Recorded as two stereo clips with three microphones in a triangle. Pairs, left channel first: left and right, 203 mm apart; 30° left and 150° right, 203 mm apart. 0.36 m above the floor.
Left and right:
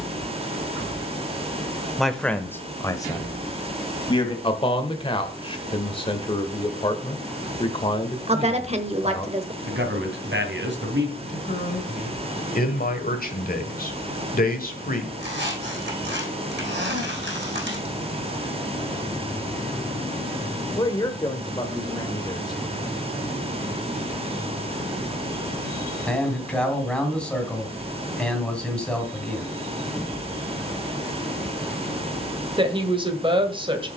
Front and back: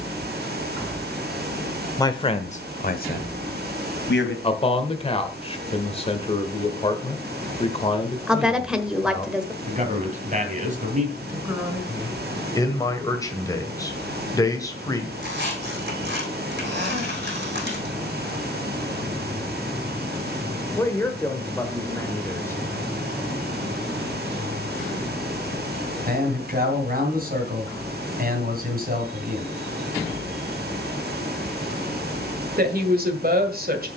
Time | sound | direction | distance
2.0 | a man speaking | 5° right | 0.8 m
4.4 | a man speaking | 55° left | 1.2 m
8.3 | a woman speaking | 65° right | 1.2 m
9.6 | a man speaking | 100° right | 2.5 m
11.2 | a man speaking | 135° left | 4 m
12.6 | a man speaking | 95° left | 1.8 m
15.2 | a squeak | 115° right | 4 m
20.8 | a man speaking | 85° left | 1.0 m
26.1 | a man speaking | 175° left | 2.5 m
32.6 | a woman speaking | 145° right | 1.7 m